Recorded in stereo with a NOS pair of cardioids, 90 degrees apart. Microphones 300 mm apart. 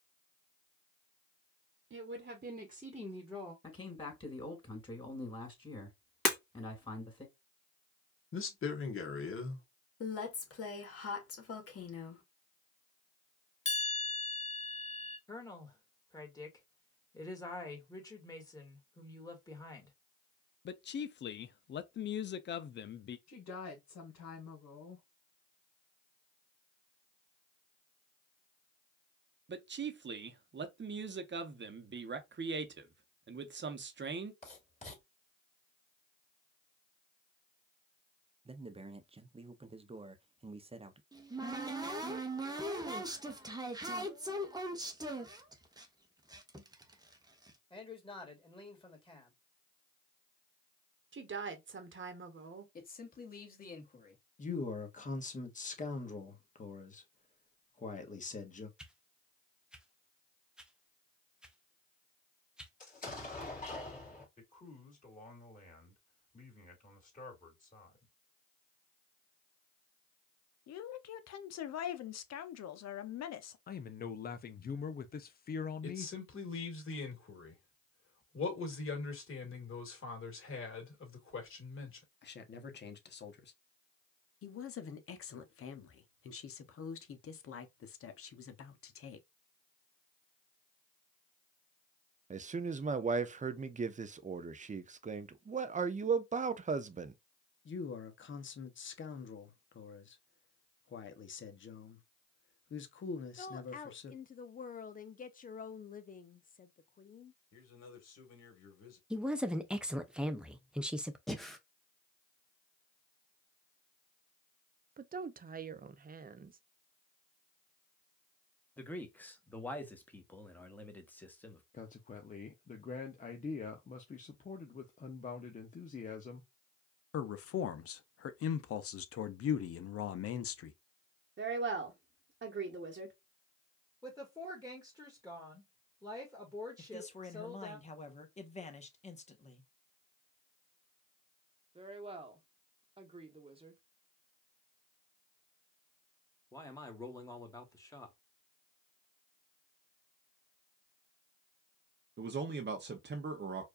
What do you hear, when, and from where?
1.9 s a woman speaking: 45° right, 1.3 m; by 3.5 s 5° left, 1.6 m
3.6 s a man speaking: 15° left, 2.5 m
6.2 s breaking glass: straight ahead, 2.0 m
8.3 s a man speaking: 45° left, 1.4 m
10.0 s a woman speaking: 50° left, 1.8 m
13.7 s a bell: 25° left, 0.8 m
15.3 s a woman speaking: 10° left, 1.9 m
20.6 s a man speaking: 40° left, 0.5 m
23.3 s a woman speaking: 65° left, 1.6 m
29.5 s a man speaking: 35° right, 1.0 m
34.4 s writing: 25° left, 2.5 m
38.5 s a man speaking: 20° right, 0.8 m
41.1 s a cupboard door: 15° right, 0.9 m
47.7 s a man speaking: 15° left, 2 m
51.1 s a woman speaking: 40° right, 1.2 m
52.8 s a man speaking: 30° left, 1.9 m
54.4 s a man speaking: 25° left, 1.3 m
58.8 s a whoosh: 5° right, 0.7 m
62.8 s an explosion: 25° left, 2 m
64.4 s a man speaking: 25° left, 2.5 m
70.7 s a woman speaking: 60° left, 0.8 m
73.7 s a man speaking: 30° left, 0.5 m
75.8 s a man speaking: 45° left, 2 m
82.2 s a man speaking: 35° left, 1.1 m
84.4 s a woman speaking: 50° left, 1.0 m
92.3 s a man speaking: 25° right, 0.5 m
97.7 s a man speaking: 45° left, 1.0 m
103.4 s a woman speaking: 30° left, 0.7 m
107.5 s a man speaking: 55° left, 2 m
109.1 s a woman speaking: 5° right, 0.5 m
111.3 s breathing: straight ahead, 0.9 m
115.0 s a woman speaking: 30° right, 0.6 m
118.8 s a man speaking: 5° left, 1.2 m
121.7 s a man speaking: 25° left, 0.8 m
127.1 s a man speaking: 55° left, 0.7 m
131.4 s a woman speaking: 35° right, 1.2 m
134.0 s a woman speaking: 5° left, 1.7 m
136.8 s a man speaking: 25° left, 1.1 m
141.8 s a woman speaking: 20° right, 1.2 m
146.5 s a man speaking: 10° left, 1.5 m
152.2 s a man speaking: 35° right, 0.7 m